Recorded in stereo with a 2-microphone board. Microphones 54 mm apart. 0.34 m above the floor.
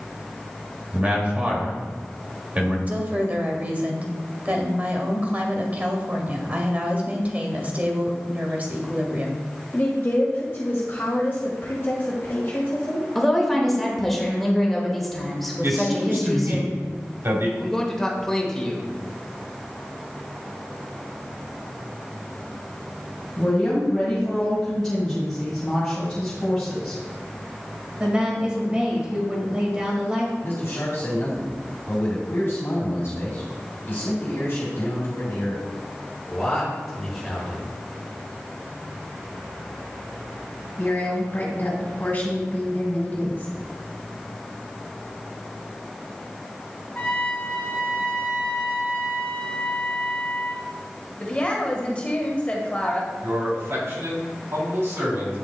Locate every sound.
0.9 s a man speaking: 30° right (ahead or behind), 1.5 m
2.9 s a woman speaking: 30° right (ahead or behind), 1.3 m
9.7 s a woman speaking: 40° left (ahead or behind), 1.2 m
13.2 s a woman speaking: 5° left (ahead or behind), 1.3 m
15.6 s a man speaking: 50° right (ahead or behind), 1.8 m
17.6 s a man speaking: 10° left (ahead or behind), 0.9 m
23.4 s a woman speaking: 10° left (ahead or behind), 1.8 m
28.0 s a woman speaking: 20° right (ahead or behind), 1.6 m
30.4 s a man speaking: 40° left (ahead or behind), 1.8 m
36.3 s a man speaking: 5° left (ahead or behind), 1.5 m
40.8 s a woman speaking: 35° left (ahead or behind), 2 m
47.0 s a trumpet: 30° left (ahead or behind), 1.3 m
51.2 s a woman speaking: 25° left (ahead or behind), 1.3 m
53.2 s a man speaking: 55° right (ahead or behind), 2.5 m